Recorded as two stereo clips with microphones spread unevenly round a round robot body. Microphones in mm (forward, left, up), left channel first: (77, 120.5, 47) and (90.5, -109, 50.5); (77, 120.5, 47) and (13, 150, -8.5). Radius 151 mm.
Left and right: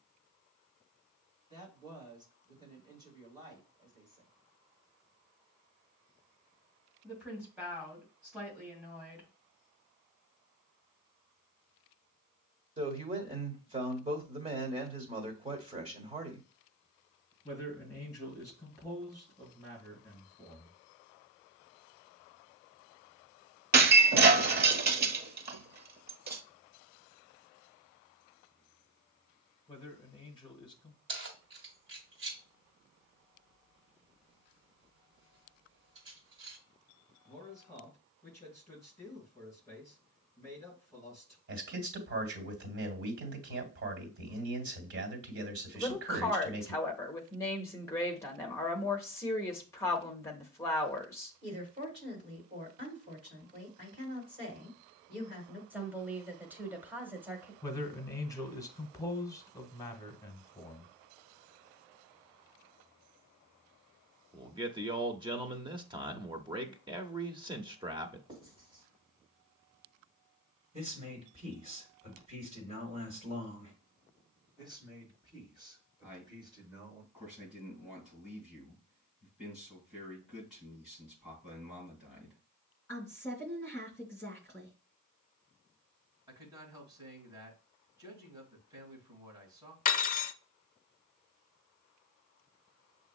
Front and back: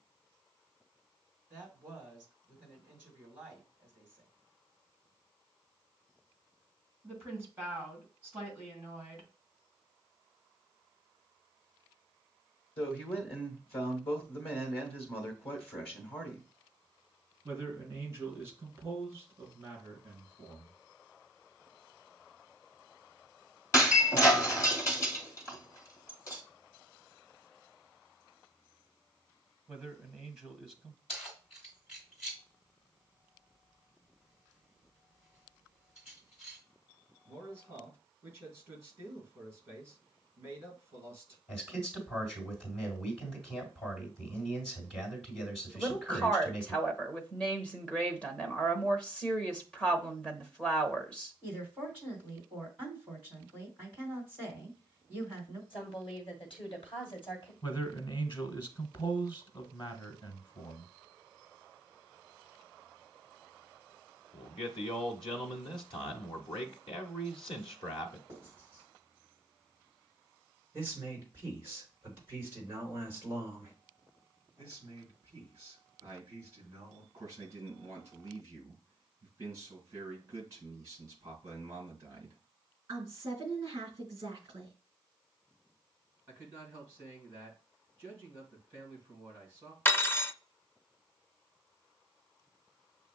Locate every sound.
1.5 s a woman speaking: 160° right, 3 m
7.0 s a woman speaking: 175° right, 2.5 m
12.8 s a man speaking: 60° right, 1.3 m
17.4 s a man speaking: 170° left, 2 m
23.7 s breaking glass: 40° right, 0.8 m
29.7 s a man speaking: 155° left, 1.1 m
31.1 s keys jangling: 85° right, 1.8 m
37.2 s a man speaking: 170° left, 3 m
41.5 s a man speaking: 80° right, 2 m
45.7 s a woman speaking: 160° left, 0.9 m
51.4 s a woman speaking: 145° right, 3 m
55.7 s a woman speaking: 15° right, 1.5 m
57.6 s a man speaking: 25° left, 1.3 m
64.3 s a man speaking: 50° right, 0.8 m
68.3 s writing: 155° right, 2.5 m
70.7 s a man speaking: 150° right, 3.5 m
74.6 s a man speaking: 160° right, 3 m
76.0 s a man speaking: 175° right, 2.5 m
82.9 s a woman speaking: 175° left, 3 m
86.3 s a man speaking: 160° right, 2 m
89.8 s cutlery clinking: 90° left, 0.6 m